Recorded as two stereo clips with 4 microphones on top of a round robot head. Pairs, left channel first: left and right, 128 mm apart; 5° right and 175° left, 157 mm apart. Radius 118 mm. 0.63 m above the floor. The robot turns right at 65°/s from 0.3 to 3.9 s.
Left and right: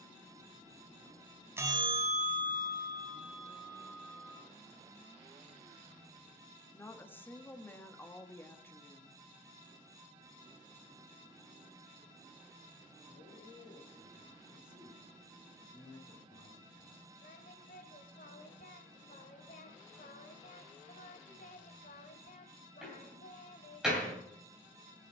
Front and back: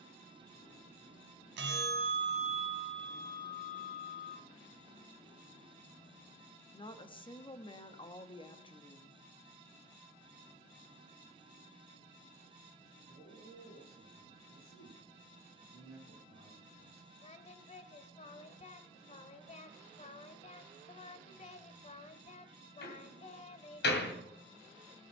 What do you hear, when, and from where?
1.6 s a bell: 160° right, 1.1 m; by 4.4 s 10° right, 1.1 m
6.7 s a woman speaking: 25° left, 1.3 m
13.1 s a man speaking: 15° left, 6.5 m
17.2 s singing: 45° left, 1.0 m
22.8 s a door slam: 5° right, 3 m